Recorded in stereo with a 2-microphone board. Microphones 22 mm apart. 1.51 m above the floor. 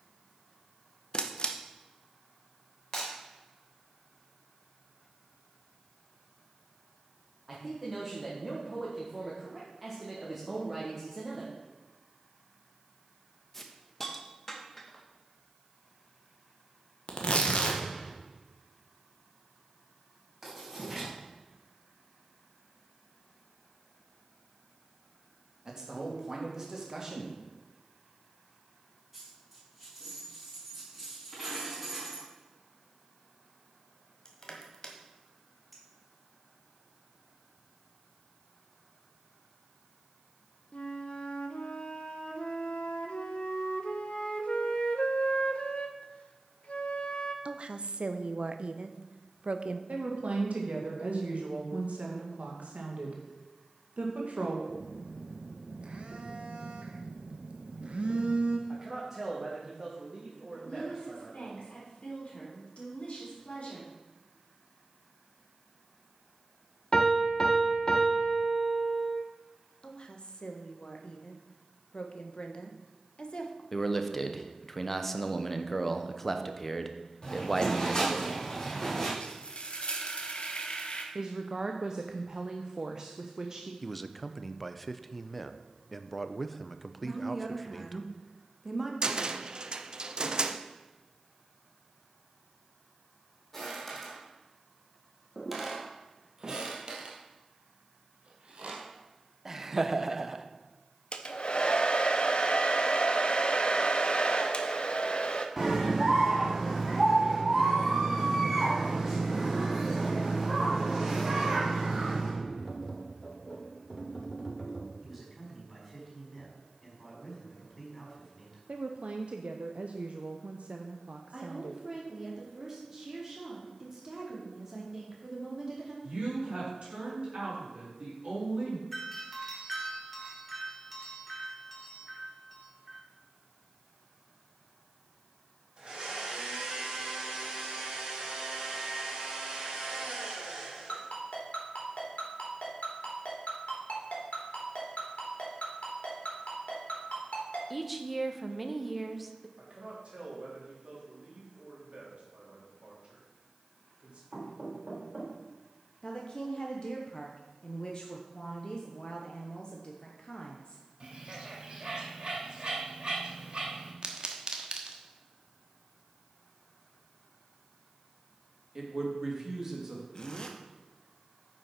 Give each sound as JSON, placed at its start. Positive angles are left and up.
{"t": 1.1, "sound": "a camera shutter", "side_deg": 45, "distance_m": 0.8}
{"t": 2.9, "sound": "breaking glass", "side_deg": 40, "distance_m": 3.0}
{"t": 7.5, "sound": "a man speaking", "side_deg": 0, "distance_m": 1.5}
{"t": 13.5, "sound": "a hiss", "side_deg": 10, "distance_m": 1.0}
{"t": 17.1, "sound": "tearing paper", "side_deg": 65, "distance_m": 1.3}
{"t": 20.4, "sound": "writing", "side_deg": -15, "distance_m": 4.5}
{"t": 25.6, "sound": "a man speaking", "side_deg": -25, "distance_m": 2.0}
{"t": 29.1, "sound": "a dropped coin", "side_deg": -15, "distance_m": 4.5}
{"t": 34.2, "sound": "crushing", "side_deg": 30, "distance_m": 1.6}
{"t": 35.7, "sound": "a clink", "side_deg": 5, "distance_m": 4.5}
{"t": 40.7, "sound": "a flute", "side_deg": 65, "distance_m": 0.9}
{"t": 47.5, "sound": "a woman speaking", "side_deg": -55, "distance_m": 0.7}
{"t": 49.9, "sound": "a woman speaking", "side_deg": -85, "distance_m": 2.0}
{"t": 54.7, "sound": "a phone buzzing", "side_deg": -55, "distance_m": 0.9}
{"t": 58.7, "sound": "a man speaking", "side_deg": -10, "distance_m": 1.7}
{"t": 60.5, "sound": "a woman speaking", "side_deg": 60, "distance_m": 4.0}
{"t": 66.9, "sound": "a piano", "side_deg": 30, "distance_m": 1.1}
{"t": 69.8, "sound": "a woman speaking", "side_deg": 50, "distance_m": 1.2}
{"t": 73.7, "sound": "a man speaking", "side_deg": 15, "distance_m": 0.8}
{"t": 77.2, "sound": "footsteps", "side_deg": 40, "distance_m": 4.0}
{"t": 79.2, "sound": "frying", "side_deg": 55, "distance_m": 1.2}
{"t": 81.2, "sound": "a woman speaking", "side_deg": -30, "distance_m": 0.7}
{"t": 83.8, "sound": "a man speaking", "side_deg": 5, "distance_m": 0.6}
{"t": 87.0, "sound": "a woman speaking", "side_deg": -10, "distance_m": 1.6}
{"t": 89.0, "sound": "a cupboard door", "side_deg": -35, "distance_m": 0.6}
{"t": 93.5, "sound": "footsteps", "side_deg": 10, "distance_m": 3.5}
{"t": 99.5, "sound": "laughter", "side_deg": -15, "distance_m": 0.8}
{"t": 101.1, "sound": "a hair dryer", "side_deg": 50, "distance_m": 0.7}
{"t": 105.6, "sound": "a scream", "side_deg": -10, "distance_m": 1.5}
{"t": 112.4, "sound": "tapping", "side_deg": 15, "distance_m": 1.6}
{"t": 115.0, "sound": "a man speaking", "side_deg": 10, "distance_m": 4.5}
{"t": 118.7, "sound": "a woman speaking", "side_deg": -70, "distance_m": 0.7}
{"t": 121.3, "sound": "a woman speaking", "side_deg": -25, "distance_m": 3.0}
{"t": 126.0, "sound": "a woman speaking", "side_deg": -65, "distance_m": 5.0}
{"t": 128.9, "sound": "a doorbell", "side_deg": 10, "distance_m": 2.0}
{"t": 135.8, "sound": "a blender", "side_deg": -50, "distance_m": 5.0}
{"t": 140.9, "sound": "a ringtone", "side_deg": 80, "distance_m": 3.0}
{"t": 147.7, "sound": "a woman speaking", "side_deg": 0, "distance_m": 0.9}
{"t": 149.6, "sound": "a man speaking", "side_deg": -65, "distance_m": 3.0}
{"t": 154.3, "sound": "knocking", "side_deg": -5, "distance_m": 4.0}
{"t": 156.0, "sound": "a woman speaking", "side_deg": 45, "distance_m": 1.0}
{"t": 161.0, "sound": "a bird", "side_deg": -40, "distance_m": 2.5}
{"t": 164.0, "sound": "a pop", "side_deg": -40, "distance_m": 1.2}
{"t": 168.8, "sound": "a man speaking", "side_deg": -20, "distance_m": 2.0}
{"t": 170.1, "sound": "a zipper", "side_deg": 35, "distance_m": 1.0}